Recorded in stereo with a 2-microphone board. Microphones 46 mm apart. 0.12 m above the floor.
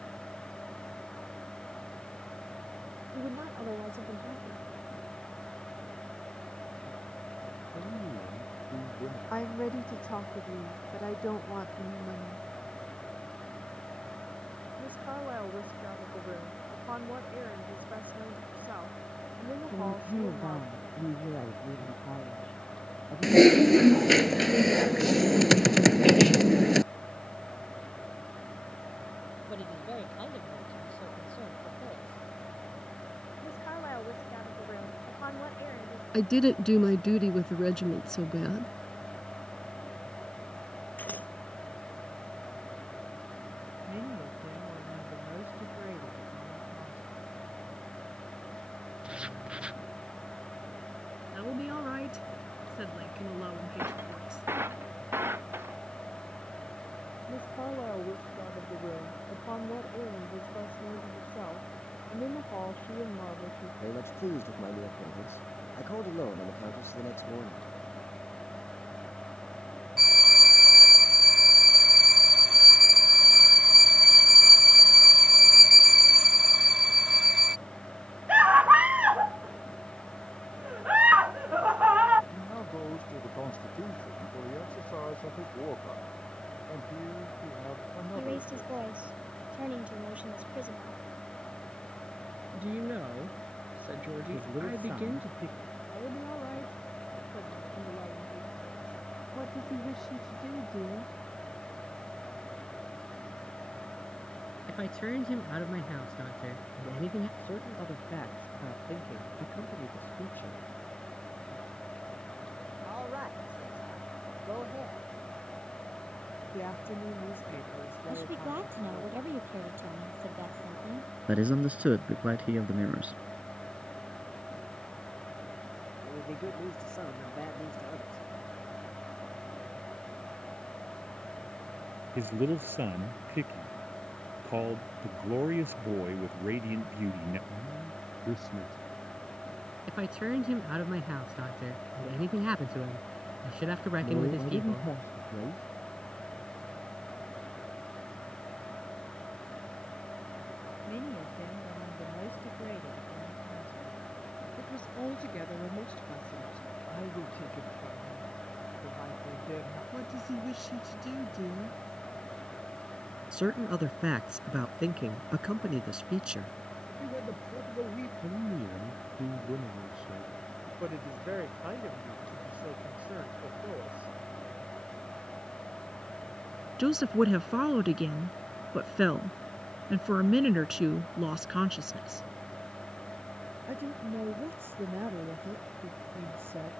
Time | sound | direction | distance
3.1 | a woman speaking | 75° right (ahead or behind) | ?
7.7 | a man speaking | 85° left | ?
9.3 | a woman speaking | 30° left (ahead or behind) | ?
14.8 | a woman speaking | 40° right (ahead or behind) | ?
19.6 | a woman speaking | 25° left (ahead or behind) | ?
23.2 | typing on a keyboard | 5° left (ahead or behind) | ?
29.5 | a woman speaking | 25° left (ahead or behind) | ?
33.4 | a woman speaking | 75° left (ahead or behind) | ?
36.1 | a woman speaking | 15° left (ahead or behind) | ?
41.0 | scissors | 40° left (ahead or behind) | ?
43.9 | a woman speaking | 45° right (ahead or behind) | ?
49.0 | writing | 25° right (ahead or behind) | ?
51.3 | a woman speaking | 20° right (ahead or behind) | ?
53.8 | breaking glass | 65° right (ahead or behind) | ?
57.3 | a woman speaking | 45° left (ahead or behind) | ?
63.8 | a man speaking | 70° left (ahead or behind) | ?
70.0 | a violin | 5° right (ahead or behind) | ?
78.3 | a scream | 30° right (ahead or behind) | ?
82.3 | a man speaking | 30° left (ahead or behind) | ?
88.2 | a woman speaking | 30° right (ahead or behind) | ?
92.5 | a woman speaking | 35° right (ahead or behind) | ?
94.3 | a man speaking | 40° right (ahead or behind) | ?
95.9 | a woman speaking | 45° left (ahead or behind) | ?
99.3 | a woman speaking | 5° left (ahead or behind) | ?
104.7 | a man speaking | 20° left (ahead or behind) | ?
107.4 | a man speaking | 45° left (ahead or behind) | ?
112.8 | a man speaking | 30° right (ahead or behind) | ?
116.5 | a woman speaking | 55° left (ahead or behind) | ?
118.1 | a woman speaking | 55° right (ahead or behind) | ?
121.3 | a man speaking | 35° right (ahead or behind) | ?
126.0 | a man speaking | 15° left (ahead or behind) | ?
132.2 | a man speaking | 55° right (ahead or behind) | ?
137.5 | a man speaking | centre (ahead or behind) | ?
139.9 | a man speaking | 25° right (ahead or behind) | ?
144.0 | a man speaking | 85° left | ?
150.9 | a woman speaking | 45° left (ahead or behind) | ?
154.6 | a woman speaking | 30° left (ahead or behind) | ?
156.9 | a woman speaking | 35° left (ahead or behind) | ?
159.9 | a woman speaking | 5° right (ahead or behind) | ?
163.3 | a man speaking | 20° right (ahead or behind) | ?
166.9 | a man speaking | 15° left (ahead or behind) | ?
168.2 | a man speaking | 20° right (ahead or behind) | ?
170.8 | a woman speaking | 30° right (ahead or behind) | ?
176.8 | a woman speaking | 10° right (ahead or behind) | ?
183.7 | a woman speaking | 60° right (ahead or behind) | ?